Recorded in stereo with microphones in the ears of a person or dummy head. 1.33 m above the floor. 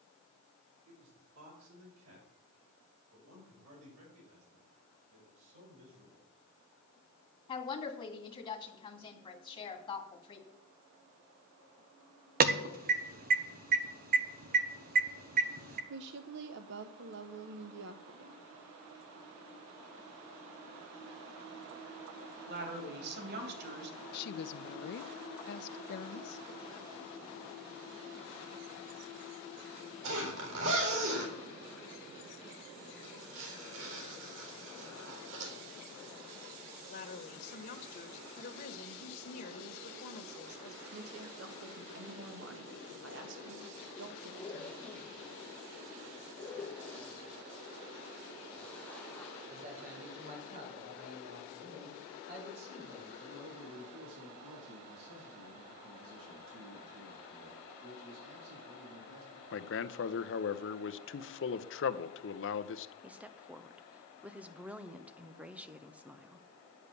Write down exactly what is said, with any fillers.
It was the fox and the cat, but one could hardly recognize them. They looked so miserable. How wonderfully the introduction comes in for its share of thoughtful treatment. Appreciably above the level of mediocrity. Latterly, some youngsters... She was married? Asked Aramis. Latterly, some youngsters had arisen who sneered at his performances as primitive, dull, and warlike, by asking if the ultimate was anything. I would see them nobly forcing party decisively about the composition too much which is absolutely unpleasant. My grandfather, however, was too full of trouble to allow this. He stepped forward with his brilliant, ingratiating smile.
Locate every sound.
0.9 s a man speaking: 80° right, 4.5 m; by 6.3 s 85° right, 7.5 m
7.5 s a woman speaking: 25° left (ahead or behind), 2 m
12.4 s an alarm: 45° right (ahead or behind), 0.8 m
15.9 s a woman speaking: 65° right (ahead or behind), 0.6 m
22.5 s a woman speaking: 55° right (ahead or behind), 3 m
24.1 s a woman speaking: 60° left (ahead or behind), 0.6 m
30.0 s a zipper: 70° right (ahead or behind), 4 m
36.9 s a woman speaking: 55° left (ahead or behind), 1.3 m
40.9 s a woman speaking: 70° right (ahead or behind), 1.8 m
44.3 s a zipper: 5° left (ahead or behind), 1.3 m
49.5 s a man speaking: 55° right (ahead or behind), 4.5 m
53.2 s a man speaking: 80° right, 6.5 m
59.5 s a man speaking: 55° left (ahead or behind), 0.7 m
63.0 s a woman speaking: 5° right (ahead or behind), 0.6 m